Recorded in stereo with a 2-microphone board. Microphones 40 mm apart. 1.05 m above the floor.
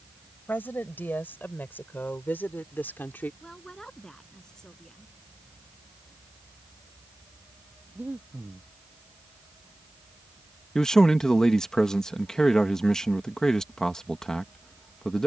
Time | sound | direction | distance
0.5 | a woman speaking | 60° left (ahead or behind) | ?
3.4 | a woman speaking | 20° left (ahead or behind) | ?
8.0 | breathing | 55° right (ahead or behind) | ?
10.8 | a man speaking | 15° left (ahead or behind) | ?